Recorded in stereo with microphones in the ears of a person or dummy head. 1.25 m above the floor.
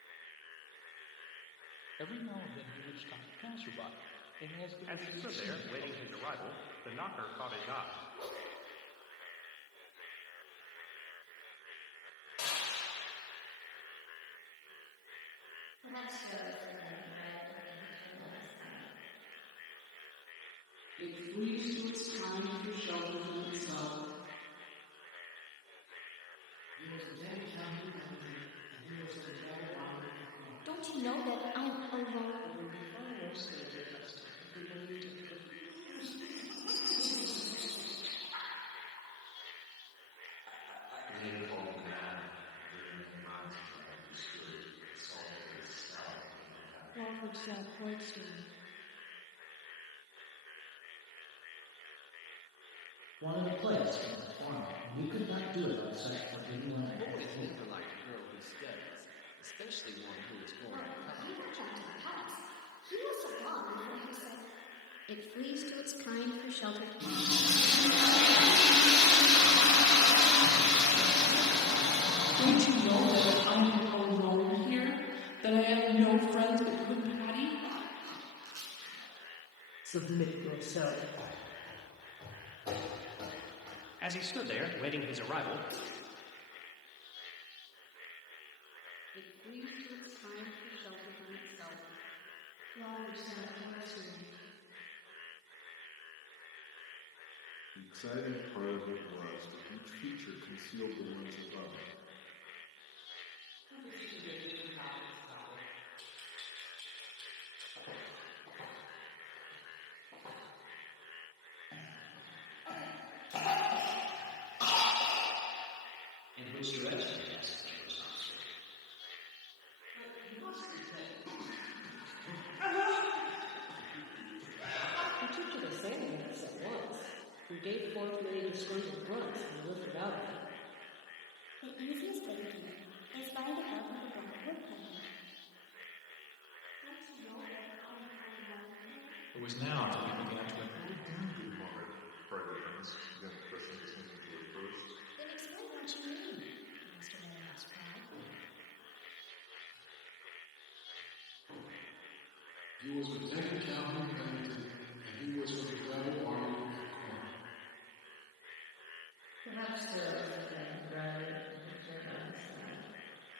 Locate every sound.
2.0 s a man speaking: 30° left (ahead or behind), 0.5 m
4.9 s a man speaking: 10° right (ahead or behind), 0.6 m
8.2 s a whoosh: 25° right (ahead or behind), 0.6 m
12.4 s a gunshot: 75° left (ahead or behind), 1.4 m
15.8 s a woman speaking: 75° right (ahead or behind), 1.6 m
21.0 s a woman speaking: 40° right (ahead or behind), 2.5 m
26.8 s a man speaking: 55° right (ahead or behind), 1.8 m
30.6 s a woman speaking: 55° left (ahead or behind), 0.9 m
32.4 s a woman speaking: 5° left (ahead or behind), 1.7 m
35.5 s laughter: 30° right (ahead or behind), 1.4 m
41.1 s a man speaking: 80° right, 2.5 m
47.0 s a woman speaking: 35° left (ahead or behind), 0.7 m
53.2 s a man speaking: 70° right (ahead or behind), 0.8 m
56.9 s a woman speaking: 40° left (ahead or behind), 0.7 m
60.7 s a woman speaking: 20° right (ahead or behind), 1.4 m
65.1 s a woman speaking: 65° left (ahead or behind), 0.7 m
67.0 s a toilet flushing: 60° right (ahead or behind), 2.0 m
72.4 s a woman speaking: 40° left (ahead or behind), 1.0 m
77.6 s a zipper: 65° right (ahead or behind), 0.6 m
79.8 s a woman speaking: 70° left (ahead or behind), 0.7 m
81.2 s running footsteps: 20° right (ahead or behind), 1.7 m; by 83.8 s 25° right (ahead or behind), 3 m
84.0 s a man speaking: centre (ahead or behind), 0.6 m
85.7 s a snare drum: 10° right (ahead or behind), 2.5 m
89.1 s a woman speaking: 5° right (ahead or behind), 1.2 m
92.8 s a woman speaking: 30° right (ahead or behind), 1.9 m
97.8 s a man speaking: 75° left (ahead or behind), 0.8 m
103.7 s a man speaking: 45° right (ahead or behind), 2.5 m
106.0 s ticking: 55° right (ahead or behind), 1.3 m
107.8 s footsteps: 50° right (ahead or behind), 2.5 m; by 110.4 s 20° right (ahead or behind), 2.5 m
111.7 s a cough: 20° left (ahead or behind), 1.0 m
116.4 s a man speaking: 65° right (ahead or behind), 1.9 m
119.9 s a woman speaking: 45° right (ahead or behind), 3 m
121.3 s laughter: centre (ahead or behind), 0.9 m
125.2 s a woman speaking: 25° right (ahead or behind), 0.7 m
131.6 s a woman speaking: 75° left (ahead or behind), 1.2 m
136.8 s a woman speaking: 60° right (ahead or behind), 1.8 m
139.3 s a man speaking: 75° left (ahead or behind), 1.2 m
140.8 s a man speaking: 20° right (ahead or behind), 1.1 m
145.2 s a woman speaking: 50° left (ahead or behind), 1.3 m
148.1 s a cupboard door: 40° right (ahead or behind), 1.6 m
152.8 s a man speaking: 25° right (ahead or behind), 2.5 m
159.4 s a woman speaking: 45° right (ahead or behind), 1.3 m